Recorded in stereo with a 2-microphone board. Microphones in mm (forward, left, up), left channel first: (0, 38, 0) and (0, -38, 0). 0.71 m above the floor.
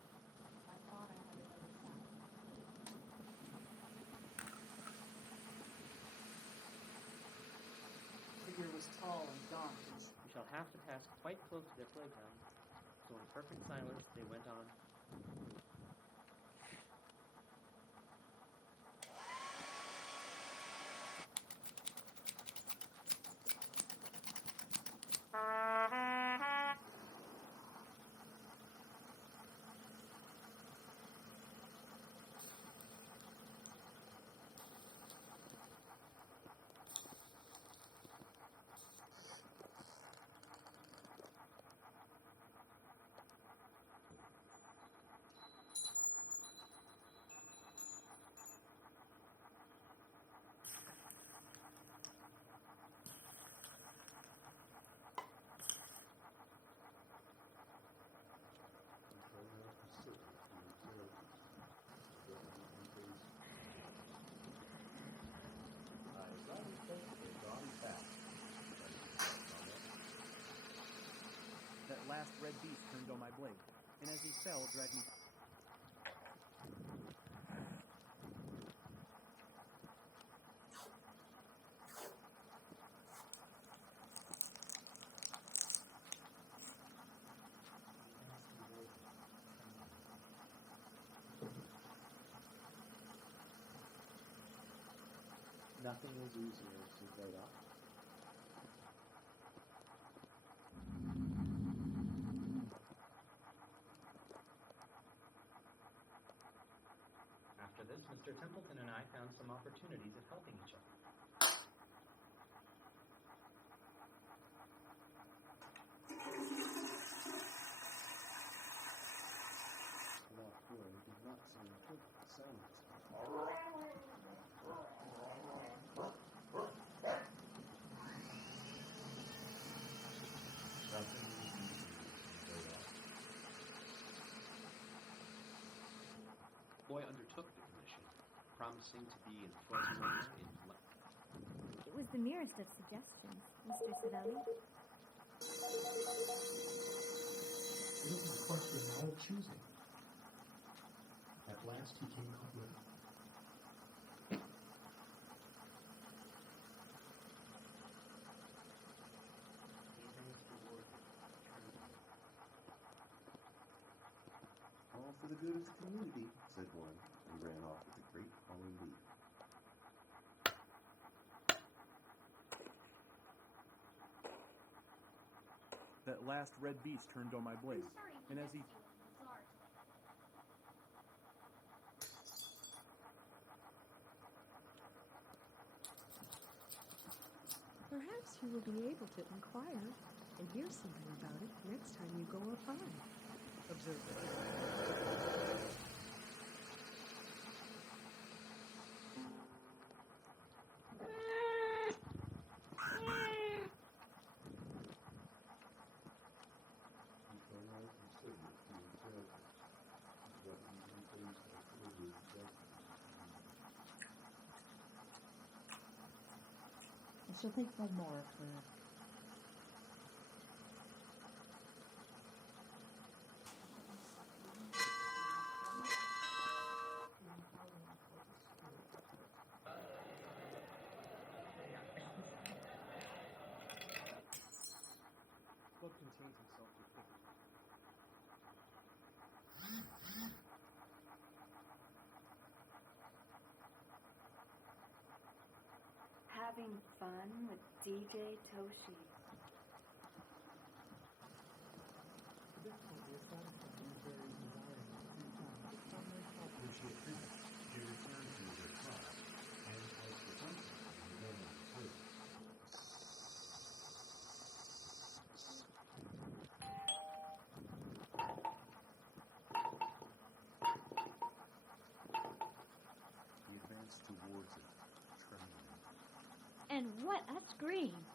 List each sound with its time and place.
0.7 s a woman speaking: 15° right (ahead or behind), 5.5 m
2.9 s a drawer: 25° right (ahead or behind), 2.5 m
4.4 s chewing: 25° right (ahead or behind), 1.2 m
8.3 s a man speaking: 55° left (ahead or behind), 1.9 m
10.2 s a man speaking: 15° right (ahead or behind), 1.0 m
16.5 s tearing paper: 25° left (ahead or behind), 2.5 m
19.0 s a hair dryer: 5° right (ahead or behind), 0.7 m
21.4 s scissors: 10° left (ahead or behind), 0.7 m
25.3 s a trumpet: 25° left (ahead or behind), 0.7 m
26.8 s an explosion: 60° left (ahead or behind), 2.5 m
32.4 s frying: 75° left (ahead or behind), 1.5 m
39.1 s a squeak: 55° right (ahead or behind), 1.4 m
44.1 s a chime: 60° right (ahead or behind), 7.5 m
50.6 s frying: 25° right (ahead or behind), 2 m
55.2 s a pop: 5° right (ahead or behind), 0.8 m
59.1 s a man speaking: 65° left (ahead or behind), 2.5 m
63.4 s whispering: 25° left (ahead or behind), 3 m
66.1 s a man speaking: 70° right (ahead or behind), 3 m
69.2 s a clap: 55° right (ahead or behind), 7 m
71.9 s a man speaking: 30° right (ahead or behind), 0.6 m
74.0 s a phone ringing: 75° left (ahead or behind), 5 m
76.0 s a drawer: 30° left (ahead or behind), 1.0 m
80.7 s tape being pulled: centre (ahead or behind), 1.6 m
83.3 s chewing: 35° left (ahead or behind), 0.8 m
88.0 s a man speaking: 40° left (ahead or behind), 3 m
91.3 s a crack: 70° left (ahead or behind), 3.5 m
95.8 s a man speaking: 50° right (ahead or behind), 0.8 m
100.7 s snoring: 85° right, 2.5 m
107.6 s a man speaking: 15° right (ahead or behind), 2.5 m
111.4 s a clap: 60° left (ahead or behind), 0.8 m
115.6 s a toilet flushing: 35° left (ahead or behind), 2.5 m
120.3 s a man speaking: 50° left (ahead or behind), 1.4 m
123.1 s a dog barking: 50° right (ahead or behind), 4 m
127.9 s sawing: 50° right (ahead or behind), 7 m
130.8 s a man speaking: 55° right (ahead or behind), 5 m
136.9 s a man speaking: 15° left (ahead or behind), 1.4 m
139.7 s an alarm: 20° left (ahead or behind), 6 m
141.9 s a woman speaking: 25° left (ahead or behind), 0.5 m
143.7 s a phone ringing: 55° left (ahead or behind), 1.9 m
145.4 s an alarm: 55° right (ahead or behind), 1.2 m
148.0 s a man speaking: 70° right (ahead or behind), 4.5 m
154.2 s a thud: 15° right (ahead or behind), 1.4 m
160.0 s a man speaking: 20° left (ahead or behind), 3 m
164.9 s a man speaking: 45° left (ahead or behind), 1.4 m
170.4 s a clunk: 15° right (ahead or behind), 0.6 m
172.5 s an explosion: 30° left (ahead or behind), 0.6 m
176.1 s a man speaking: 35° right (ahead or behind), 0.6 m
177.7 s a woman speaking: 10° left (ahead or behind), 1.5 m
182.0 s dishes clattering: 55° left (ahead or behind), 2 m
185.8 s scissors: 80° left, 3.5 m
187.9 s a woman speaking: 5° left (ahead or behind), 0.5 m
193.9 s breathing: 55° left (ahead or behind), 4 m
199.2 s a guitar: 40° right (ahead or behind), 1.5 m
200.9 s a cat meowing: 10° right (ahead or behind), 0.6 m
202.8 s an alarm: 35° right (ahead or behind), 1.4 m
207.3 s a man speaking: 75° right (ahead or behind), 2.5 m
214.0 s dripping: 30° right (ahead or behind), 1.9 m
217.3 s a woman speaking: 50° left (ahead or behind), 0.8 m
223.5 s a chime: 5° left (ahead or behind), 0.6 m
227.2 s a woman speaking: 35° right (ahead or behind), 6 m
229.7 s a dropped coin: 15° right (ahead or behind), 1.3 m
234.3 s dishes clattering: 30° right (ahead or behind), 3.5 m
235.8 s a man speaking: 55° left (ahead or behind), 0.7 m
239.4 s a phone buzzing: 65° right (ahead or behind), 1.3 m
246.3 s a woman speaking: 20° right (ahead or behind), 1.3 m
252.6 s a man speaking: 30° right (ahead or behind), 2 m
256.6 s a man speaking: 35° right (ahead or behind), 4.5 m
262.4 s a camera shutter: 55° right (ahead or behind), 0.8 m
266.6 s a doorbell: 25° right (ahead or behind), 1.3 m
268.1 s knocking: 20° left (ahead or behind), 1.3 m
273.5 s a man speaking: 50° left (ahead or behind), 0.7 m
276.7 s a woman speaking: 15° right (ahead or behind), 0.6 m